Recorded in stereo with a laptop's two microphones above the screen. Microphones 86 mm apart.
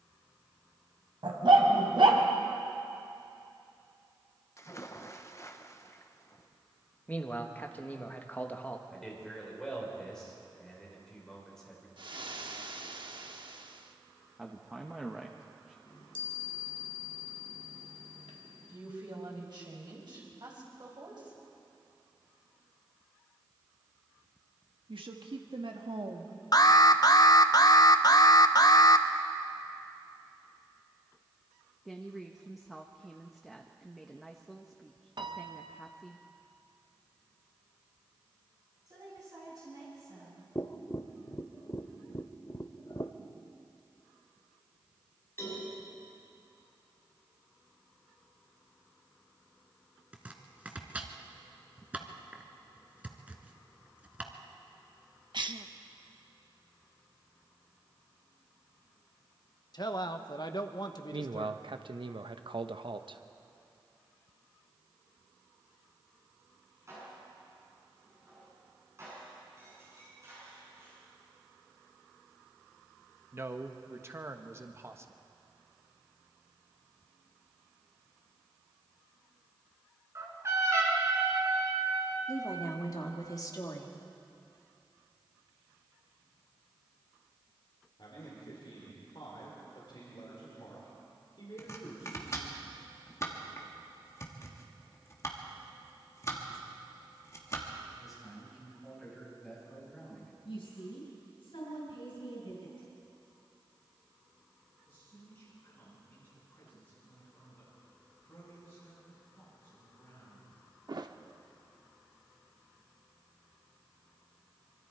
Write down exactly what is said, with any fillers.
Meanwhile, Captain Nemo had called a halt. I did fairly well at this, and in a few moments had... Re At the time I write. Do you feel any change? Asked the horse. You shall keep them at home. Danny Reeves himself came instead and made a nice little speech, saying that Patsy... So they decided to make some. Tell Alf that I don't want to be disturbed. Meanwhile, Captain Nemo had called a halt. No return was impossible. Levi now went on with his story. Having in fifteen eighty-five obtained letters of marque, he made a truce with the English. This time the king ordered her death by drowning. You see? Someone pays me a visit. As soon as you come into the presence of my father, throw yourself with thoughts on the ground.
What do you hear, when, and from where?
1.2 s a dog barking: 70° right (ahead or behind), 2 m
4.6 s a splash: 35° left (ahead or behind), 0.9 m
7.1 s a man speaking: 20° left (ahead or behind), 1.2 m
8.9 s a man speaking: 5° left (ahead or behind), 3.5 m
12.0 s frying: 65° right (ahead or behind), 1.0 m
14.4 s a man speaking: 10° right (ahead or behind), 1.3 m
15.9 s a chime: 75° left (ahead or behind), 1.9 m
18.7 s a woman speaking: 60° right (ahead or behind), 6 m
24.9 s a woman speaking: 75° right (ahead or behind), 1.8 m
26.5 s an alarm: 45° left (ahead or behind), 0.7 m
31.9 s a woman speaking: centre (ahead or behind), 1.1 m
35.2 s a piano: 55° right (ahead or behind), 1.3 m
38.9 s a woman speaking: 50° right (ahead or behind), 9 m
40.5 s tapping: 45° left (ahead or behind), 0.9 m
45.4 s a cowbell: 30° left (ahead or behind), 5.5 m
50.1 s chopping: 15° right (ahead or behind), 2.0 m
55.3 s a cough: 60° right (ahead or behind), 1.1 m
59.7 s a man speaking: 55° left (ahead or behind), 1.0 m
61.1 s a man speaking: 70° right (ahead or behind), 0.9 m
66.9 s dishes clattering: 35° right (ahead or behind), 7 m
73.3 s a man speaking: 30° right (ahead or behind), 1.4 m
80.2 s a trumpet: 35° right (ahead or behind), 2.5 m
82.3 s a woman speaking: 45° left (ahead or behind), 1.7 m
88.0 s a man speaking: 60° left (ahead or behind), 4 m
91.6 s chopping: 35° left (ahead or behind), 1.7 m
98.0 s a man speaking: centre (ahead or behind), 5.5 m
100.5 s a woman speaking: 80° left, 5.5 m
104.9 s a man speaking: 25° left (ahead or behind), 9.5 m
110.9 s a thud: 55° right (ahead or behind), 0.8 m